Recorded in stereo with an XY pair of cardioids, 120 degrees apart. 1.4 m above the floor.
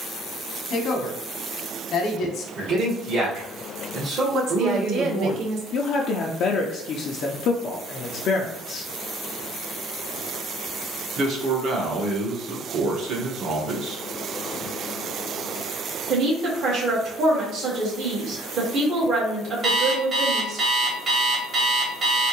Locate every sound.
0.7 s a woman speaking: 60° left, 1.0 m
2.6 s a man speaking: 50° right, 1.4 m
4.3 s a woman speaking: 70° right, 1.1 m
5.7 s a woman speaking: 65° left, 0.6 m
11.2 s a man speaking: 60° right, 1.3 m
16.1 s a woman speaking: 60° right, 1.6 m
19.6 s an alarm clock: 40° right, 1.4 m